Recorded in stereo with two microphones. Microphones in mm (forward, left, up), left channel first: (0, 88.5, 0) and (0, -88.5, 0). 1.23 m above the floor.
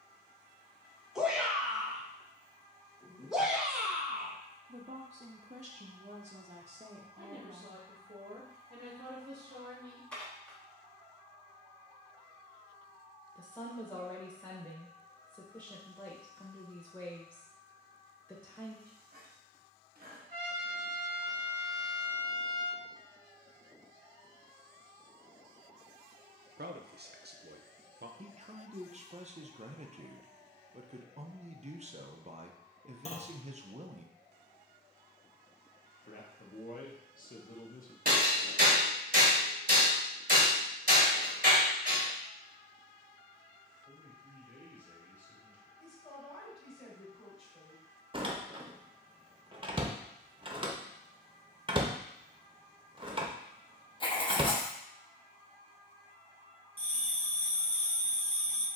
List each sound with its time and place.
1.1 s a shout: 5° right (ahead or behind), 1.2 m
4.7 s a woman speaking: 40° right (ahead or behind), 0.6 m
7.2 s a woman speaking: 55° right (ahead or behind), 1.1 m
10.1 s dishes clattering: 5° left (ahead or behind), 1.1 m
13.3 s a woman speaking: 10° left (ahead or behind), 1.0 m
18.9 s a squeak: 55° right (ahead or behind), 1.1 m
20.3 s a trumpet: 75° left (ahead or behind), 2.5 m
26.6 s a man speaking: 65° right (ahead or behind), 0.5 m
28.2 s a man speaking: 40° right (ahead or behind), 0.5 m
33.0 s a clunk: 40° left (ahead or behind), 0.7 m
36.1 s a man speaking: 50° left (ahead or behind), 1.0 m
38.0 s hammering: 50° right (ahead or behind), 1.4 m
43.9 s a man speaking: 10° right (ahead or behind), 2.5 m
45.8 s a woman speaking: 30° left (ahead or behind), 2.5 m
48.1 s a door slam: 30° right (ahead or behind), 0.6 m
54.0 s writing: 30° left (ahead or behind), 0.8 m
56.8 s a bell: 30° right (ahead or behind), 0.9 m